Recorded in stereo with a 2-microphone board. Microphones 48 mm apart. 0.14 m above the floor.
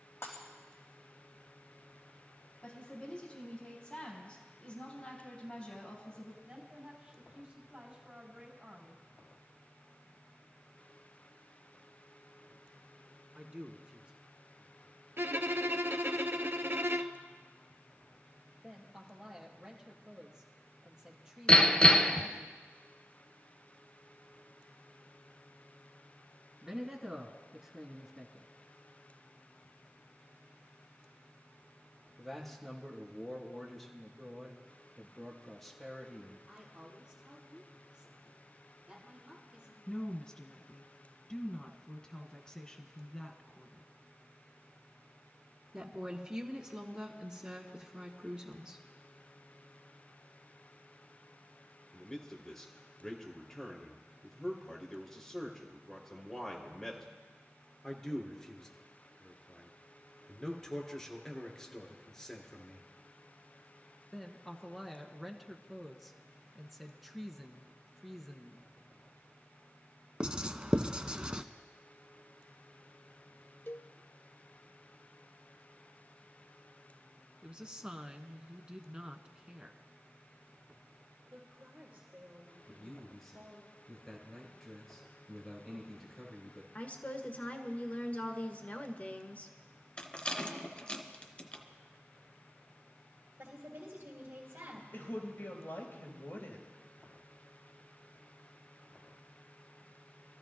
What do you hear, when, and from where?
0.2 s breaking glass: 60° left (ahead or behind), 3.5 m
2.6 s a woman speaking: 20° left (ahead or behind), 6.5 m
6.4 s a woman speaking: 25° right (ahead or behind), 7.5 m
13.3 s a man speaking: 20° right (ahead or behind), 1.5 m
15.2 s a violin: 55° right (ahead or behind), 0.8 m
18.6 s a woman speaking: 15° right (ahead or behind), 3 m
21.5 s hammering: 20° left (ahead or behind), 1.3 m
26.6 s a man speaking: 10° right (ahead or behind), 1.7 m
32.2 s a man speaking: centre (ahead or behind), 3 m
36.5 s a woman speaking: 20° right (ahead or behind), 7 m
39.9 s a woman speaking: 15° left (ahead or behind), 1.4 m
45.7 s a woman speaking: 20° right (ahead or behind), 1.4 m
51.9 s a man speaking: 10° left (ahead or behind), 3 m
57.8 s a man speaking: 10° left (ahead or behind), 2.5 m
64.1 s a woman speaking: centre (ahead or behind), 1.3 m
70.2 s writing: 20° right (ahead or behind), 0.6 m
73.7 s a cowbell: 50° left (ahead or behind), 0.8 m
77.4 s a woman speaking: 20° right (ahead or behind), 1.1 m
81.3 s a woman speaking: 30° right (ahead or behind), 3.5 m
82.7 s a man speaking: 5° left (ahead or behind), 3.5 m
86.8 s a woman speaking: 35° left (ahead or behind), 1.5 m
90.0 s a rattle: 25° left (ahead or behind), 1.3 m
93.4 s a woman speaking: 55° right (ahead or behind), 3 m
94.9 s a woman speaking: 50° left (ahead or behind), 4 m